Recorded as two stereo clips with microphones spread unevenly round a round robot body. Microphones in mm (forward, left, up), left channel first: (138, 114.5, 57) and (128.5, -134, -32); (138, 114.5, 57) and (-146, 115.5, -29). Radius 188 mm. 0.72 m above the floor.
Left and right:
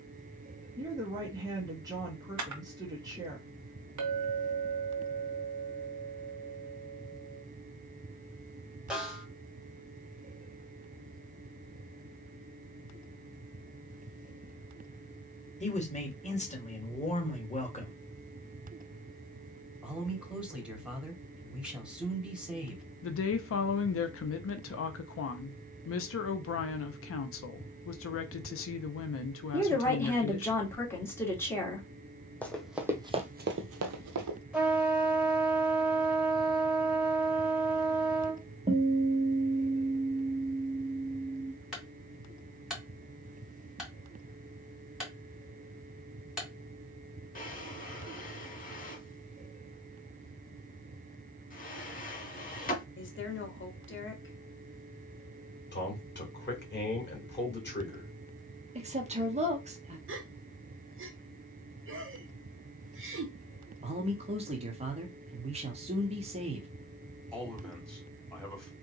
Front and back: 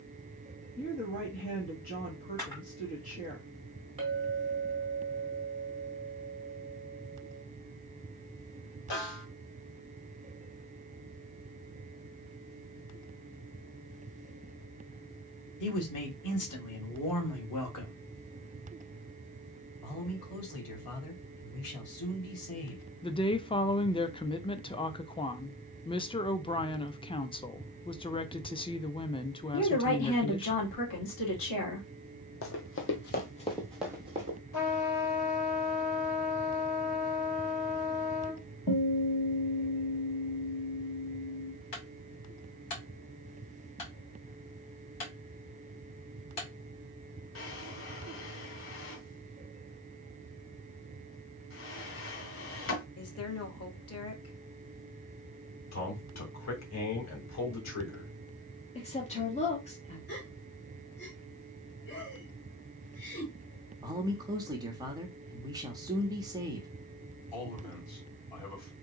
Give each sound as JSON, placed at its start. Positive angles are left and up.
{"t": 0.8, "sound": "a woman speaking", "azimuth_deg": -75, "distance_m": 1.1}
{"t": 2.4, "sound": "a camera shutter", "azimuth_deg": -75, "distance_m": 1.0}
{"t": 4.0, "sound": "a clink", "azimuth_deg": -105, "distance_m": 1.1}
{"t": 8.9, "sound": "a snare drum", "azimuth_deg": -10, "distance_m": 1.8}
{"t": 15.6, "sound": "a man speaking", "azimuth_deg": 20, "distance_m": 2.0}
{"t": 19.8, "sound": "a man speaking", "azimuth_deg": -15, "distance_m": 2.5}
{"t": 23.0, "sound": "a woman speaking", "azimuth_deg": 90, "distance_m": 0.7}
{"t": 29.5, "sound": "a woman speaking", "azimuth_deg": 0, "distance_m": 2.0}
{"t": 32.4, "sound": "running footsteps", "azimuth_deg": 15, "distance_m": 1.5}
{"t": 34.5, "sound": "a trumpet", "azimuth_deg": 0, "distance_m": 3.0}
{"t": 38.7, "sound": "a guitar", "azimuth_deg": -45, "distance_m": 1.8}
{"t": 41.7, "sound": "a clunk", "azimuth_deg": -10, "distance_m": 2.5}
{"t": 47.4, "sound": "a drawer", "azimuth_deg": 35, "distance_m": 1.7}
{"t": 53.0, "sound": "a woman speaking", "azimuth_deg": 40, "distance_m": 1.6}
{"t": 55.7, "sound": "a man speaking", "azimuth_deg": 35, "distance_m": 2.5}
{"t": 58.8, "sound": "a woman speaking", "azimuth_deg": -80, "distance_m": 1.2}
{"t": 60.1, "sound": "a gasp", "azimuth_deg": -70, "distance_m": 1.1}
{"t": 63.8, "sound": "a man speaking", "azimuth_deg": -125, "distance_m": 0.8}
{"t": 67.3, "sound": "a man speaking", "azimuth_deg": -5, "distance_m": 3.0}